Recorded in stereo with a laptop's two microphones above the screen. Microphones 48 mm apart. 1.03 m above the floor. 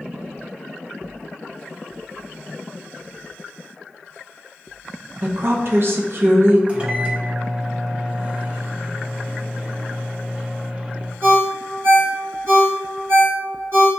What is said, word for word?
I propped her securely.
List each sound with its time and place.
5.2 s a woman speaking: 50° right (ahead or behind), 0.5 m
6.7 s a microwave: 25° right (ahead or behind), 0.8 m
11.2 s a ringtone: 65° right (ahead or behind), 1.1 m